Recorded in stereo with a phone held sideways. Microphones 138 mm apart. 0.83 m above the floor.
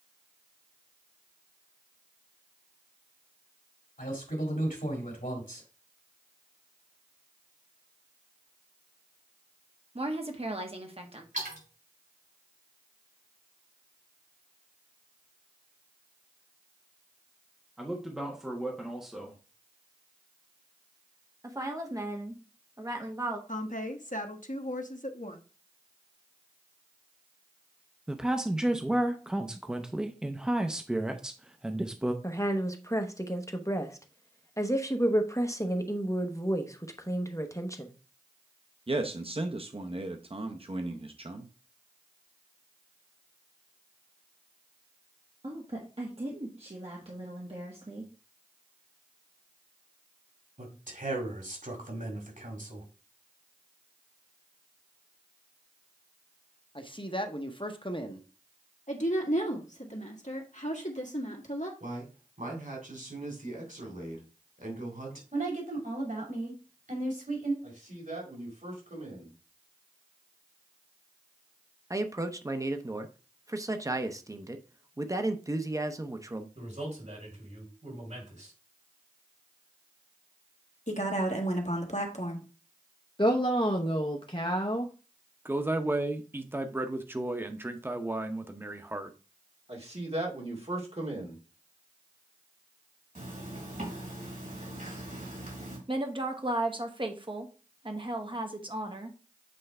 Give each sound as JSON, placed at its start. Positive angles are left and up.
{"t": 4.0, "sound": "a man speaking", "side_deg": 75, "distance_m": 2.0}
{"t": 9.9, "sound": "a woman speaking", "side_deg": -45, "distance_m": 1.3}
{"t": 11.3, "sound": "a splash", "side_deg": -85, "distance_m": 4.5}
{"t": 17.8, "sound": "a man speaking", "side_deg": -5, "distance_m": 1.4}
{"t": 21.4, "sound": "a woman speaking", "side_deg": -25, "distance_m": 1.3}
{"t": 23.5, "sound": "a woman speaking", "side_deg": 70, "distance_m": 0.9}
{"t": 28.1, "sound": "a woman speaking", "side_deg": -5, "distance_m": 0.6}
{"t": 32.2, "sound": "a woman speaking", "side_deg": 25, "distance_m": 0.8}
{"t": 38.9, "sound": "a man speaking", "side_deg": -45, "distance_m": 0.6}
{"t": 45.4, "sound": "a woman speaking", "side_deg": -45, "distance_m": 1.4}
{"t": 50.6, "sound": "a man speaking", "side_deg": -70, "distance_m": 1.9}
{"t": 56.8, "sound": "a man speaking", "side_deg": 40, "distance_m": 0.8}
{"t": 58.9, "sound": "a woman speaking", "side_deg": 60, "distance_m": 1.8}
{"t": 61.8, "sound": "a man speaking", "side_deg": -75, "distance_m": 3.0}
{"t": 65.3, "sound": "a woman speaking", "side_deg": -70, "distance_m": 2.5}
{"t": 67.6, "sound": "a man speaking", "side_deg": -75, "distance_m": 4.0}
{"t": 71.9, "sound": "a man speaking", "side_deg": -25, "distance_m": 0.6}
{"t": 76.5, "sound": "a man speaking", "side_deg": -60, "distance_m": 4.0}
{"t": 80.9, "sound": "a woman speaking", "side_deg": 55, "distance_m": 1.5}
{"t": 83.2, "sound": "a woman speaking", "side_deg": 35, "distance_m": 0.7}
{"t": 85.5, "sound": "a man speaking", "side_deg": -15, "distance_m": 0.7}
{"t": 89.7, "sound": "a man speaking", "side_deg": -50, "distance_m": 2.0}
{"t": 93.2, "sound": "a zipper", "side_deg": -70, "distance_m": 3.5}
{"t": 95.9, "sound": "a woman speaking", "side_deg": -35, "distance_m": 1.2}